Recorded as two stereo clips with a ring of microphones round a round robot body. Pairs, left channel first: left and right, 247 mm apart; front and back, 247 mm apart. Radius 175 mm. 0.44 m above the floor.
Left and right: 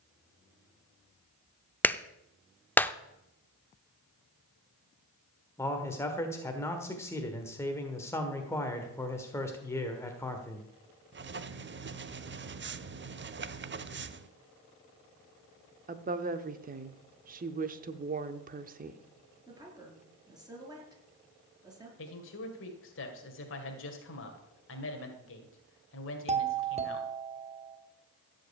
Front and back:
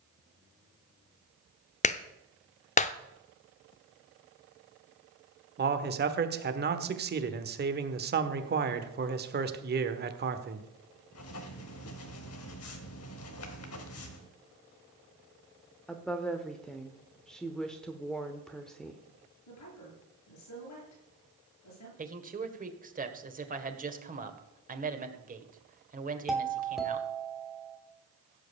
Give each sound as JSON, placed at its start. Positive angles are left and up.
{"t": 1.8, "sound": "a clap", "azimuth_deg": 15, "distance_m": 0.6}
{"t": 5.6, "sound": "a man speaking", "azimuth_deg": 165, "distance_m": 1.2}
{"t": 11.1, "sound": "writing", "azimuth_deg": -45, "distance_m": 0.9}
{"t": 15.9, "sound": "a woman speaking", "azimuth_deg": -85, "distance_m": 0.8}
{"t": 19.5, "sound": "a woman speaking", "azimuth_deg": -15, "distance_m": 6.0}
{"t": 22.0, "sound": "a man speaking", "azimuth_deg": 130, "distance_m": 1.9}
{"t": 26.3, "sound": "a doorbell", "azimuth_deg": -90, "distance_m": 1.2}